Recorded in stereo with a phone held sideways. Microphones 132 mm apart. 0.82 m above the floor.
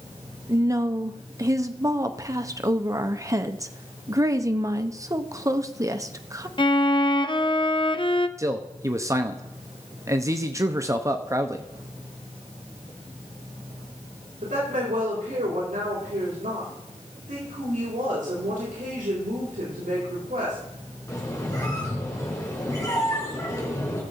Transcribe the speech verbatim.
No, his ball passed over our heads, grazing mine so closely as to cut. Still, he was silent, and Zizi drew herself up proudly. But that may well appear what now appears not. Think who he was and what occasion moved him to make request.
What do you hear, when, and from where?
0.5 s a woman speaking: 25° right (ahead or behind), 0.8 m
6.6 s a violin: 35° left (ahead or behind), 0.6 m
8.4 s a man speaking: 20° right (ahead or behind), 0.8 m
14.4 s a woman speaking: 75° right (ahead or behind), 4 m
21.1 s a squeak: 25° left (ahead or behind), 3.5 m